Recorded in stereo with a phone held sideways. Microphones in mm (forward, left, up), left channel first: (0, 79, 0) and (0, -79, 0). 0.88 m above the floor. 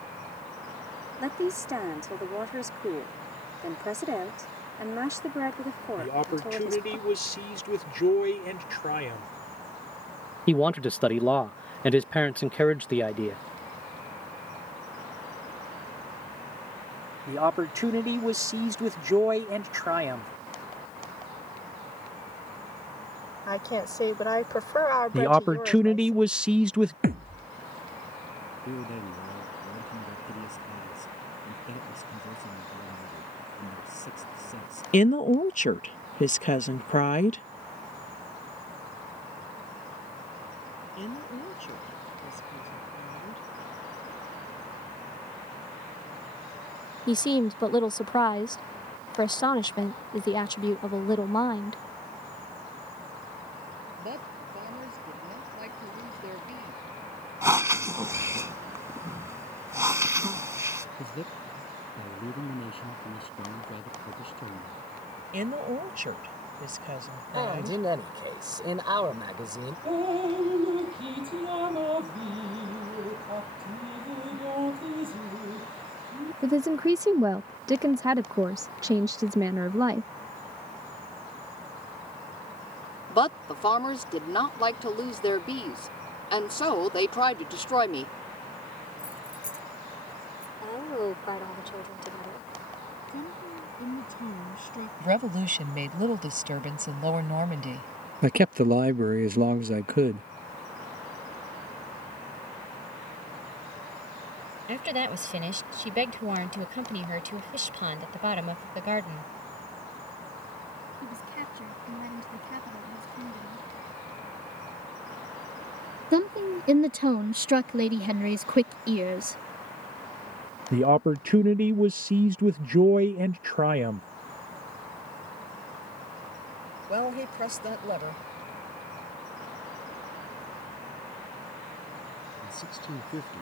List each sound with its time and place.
1.2 s a woman speaking: 20° right (ahead or behind)
6.0 s a man speaking: 75° left (ahead or behind)
10.5 s a man speaking: 10° left (ahead or behind)
17.3 s a man speaking: 20° right (ahead or behind)
23.5 s a woman speaking: 25° left (ahead or behind)
25.1 s a man speaking: 5° right (ahead or behind)
27.0 s a thud: 70° right (ahead or behind)
28.6 s a man speaking: 50° left (ahead or behind)
34.9 s a woman speaking: 55° left (ahead or behind)
41.0 s a woman speaking: 50° left (ahead or behind)
47.1 s a woman speaking: 25° left (ahead or behind)
54.0 s a woman speaking: 65° right (ahead or behind)
57.4 s breathing: 20° right (ahead or behind)
61.0 s a man speaking: 35° left (ahead or behind)
65.3 s a woman speaking: 60° right (ahead or behind)
67.3 s a man speaking: 25° right (ahead or behind)
69.8 s dripping: 35° right (ahead or behind)
76.4 s a woman speaking: 20° right (ahead or behind)
83.1 s a woman speaking: 35° left (ahead or behind)
89.0 s keys jangling: 60° left (ahead or behind)
90.6 s a woman speaking: 30° left (ahead or behind)
93.1 s a woman speaking: 55° left (ahead or behind)
95.0 s a woman speaking: 60° right (ahead or behind)
98.2 s a man speaking: 65° right (ahead or behind)
104.7 s a woman speaking: 55° right (ahead or behind)
111.0 s a woman speaking: 70° right (ahead or behind)
116.1 s a woman speaking: 65° right (ahead or behind)
120.7 s a man speaking: 60° right (ahead or behind)
126.9 s a woman speaking: 70° right (ahead or behind)
132.4 s a man speaking: 30° left (ahead or behind)